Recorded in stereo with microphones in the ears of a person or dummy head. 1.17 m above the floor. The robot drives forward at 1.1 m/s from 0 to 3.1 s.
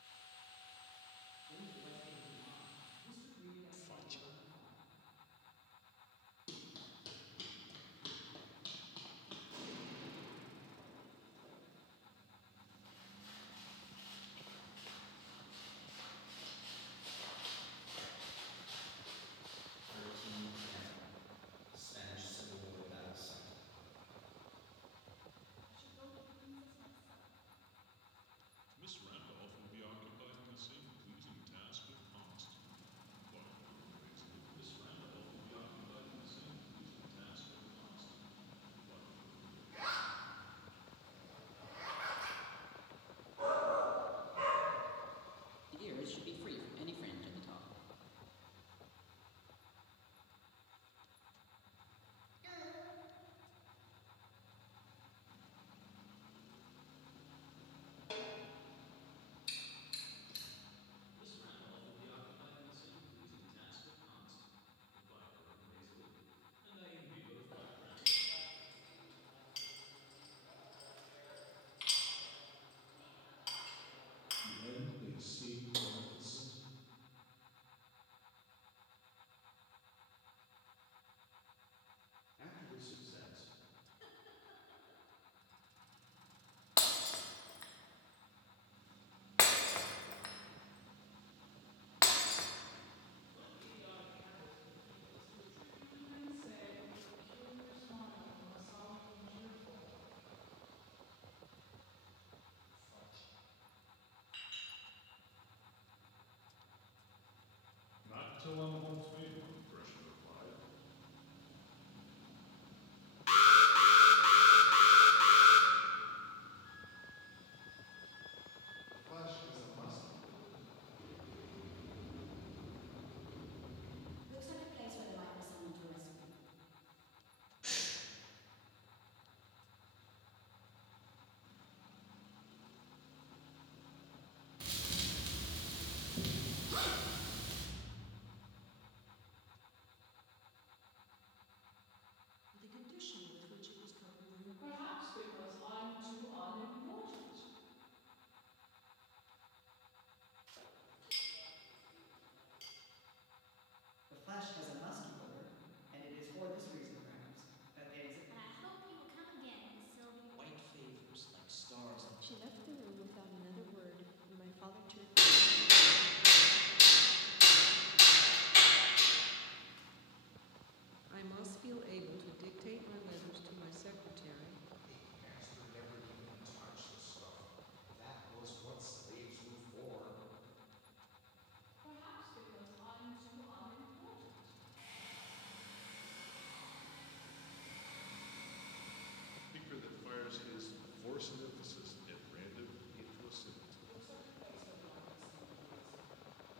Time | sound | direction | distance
1.5 | a man speaking | 55° right (ahead or behind) | 1.4 m
3.7 | a man speaking | 35° left (ahead or behind) | 0.7 m
6.5 | running footsteps | 50° left (ahead or behind) | 2 m
9.5 | an explosion | 20° right (ahead or behind) | 1.1 m
12.8 | footsteps | 10° left (ahead or behind) | 1.8 m
19.9 | a man speaking | 5° right (ahead or behind) | 2.5 m
25.7 | a woman speaking | 5° left (ahead or behind) | 1.8 m
28.8 | a man speaking | 45° right (ahead or behind) | 1.0 m
34.5 | a man speaking | 25° right (ahead or behind) | 1.4 m
39.7 | a zipper | 15° right (ahead or behind) | 1.6 m
43.4 | a shout | 35° right (ahead or behind) | 3 m
45.7 | a man speaking | 30° left (ahead or behind) | 0.6 m
52.4 | a child speaking | 45° right (ahead or behind) | 1.4 m
58.1 | a snare drum | 40° left (ahead or behind) | 2 m
59.5 | chewing | 25° left (ahead or behind) | 1.9 m
61.1 | a man speaking | 75° left (ahead or behind) | 1.4 m
67.5 | a clink | 45° left (ahead or behind) | 2.5 m
74.4 | a man speaking | centre (ahead or behind) | 0.9 m
75.7 | tapping | 45° right (ahead or behind) | 0.8 m
82.4 | a man speaking | 45° left (ahead or behind) | 0.9 m
83.9 | laughter | 45° left (ahead or behind) | 1.7 m
86.8 | breaking glass | 15° left (ahead or behind) | 0.6 m
93.3 | a woman speaking | 40° left (ahead or behind) | 2 m
95.8 | a woman speaking | 15° left (ahead or behind) | 1.7 m
102.7 | a man speaking | 45° left (ahead or behind) | 1.3 m
104.3 | a clink | 25° left (ahead or behind) | 2 m
108.0 | a man speaking | 65° left (ahead or behind) | 0.9 m
113.3 | an alarm | 30° left (ahead or behind) | 0.5 m
116.6 | a flute | 60° left (ahead or behind) | 1.7 m
118.9 | a man speaking | 30° left (ahead or behind) | 3 m
121.0 | a sliding door | 10° left (ahead or behind) | 0.6 m
124.3 | a woman speaking | 80° right | 1.5 m
127.6 | breathing | centre (ahead or behind) | 0.5 m
134.6 | a thud | 25° right (ahead or behind) | 1.0 m
136.7 | a zipper | 25° right (ahead or behind) | 1.0 m
142.5 | a woman speaking | 65° right (ahead or behind) | 1.1 m
144.6 | a woman speaking | 30° left (ahead or behind) | 1.9 m
150.6 | a clink | 40° left (ahead or behind) | 1.8 m
154.1 | a man speaking | 55° right (ahead or behind) | 1.7 m
158.3 | a woman speaking | 65° right (ahead or behind) | 0.8 m
160.3 | a man speaking | 35° right (ahead or behind) | 1.3 m
162.2 | a woman speaking | 10° right (ahead or behind) | 0.6 m
165.2 | hammering | 40° left (ahead or behind) | 1.3 m
171.1 | a woman speaking | 45° right (ahead or behind) | 0.5 m
174.9 | a man speaking | 25° left (ahead or behind) | 1.4 m
181.8 | a woman speaking | 20° left (ahead or behind) | 1.2 m
184.8 | a hair dryer | 40° left (ahead or behind) | 1.5 m
189.5 | a man speaking | 45° left (ahead or behind) | 0.8 m
193.9 | a woman speaking | 30° right (ahead or behind) | 2.5 m